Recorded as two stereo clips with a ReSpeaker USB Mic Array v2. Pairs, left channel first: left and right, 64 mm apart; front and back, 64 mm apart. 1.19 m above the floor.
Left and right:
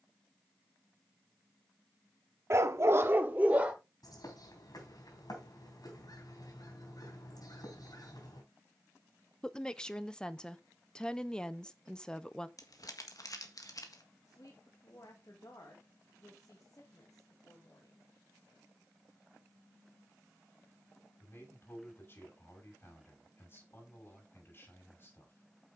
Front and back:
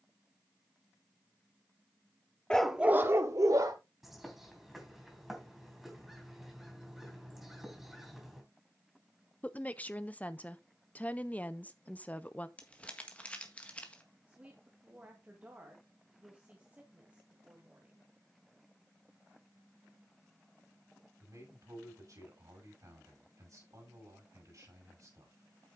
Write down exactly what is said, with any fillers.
Put the mixture in the centre, turn in the ends and serve at once. Sleep before after dark, you'll see sickness before morning. The maiden told her that she had already found him, and spun the lock into shining stuff.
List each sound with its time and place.
2.5 s a dog barking: 70° right, 0.9 m; by 3.7 s 160° right, 1.8 m
4.0 s a bird: 95° left, 3 m
9.4 s a woman speaking: 30° left, 0.5 m
12.6 s crumpling: 70° left, 1.7 m
14.3 s a woman speaking: 115° left, 1.7 m
21.2 s a man speaking: 145° left, 6 m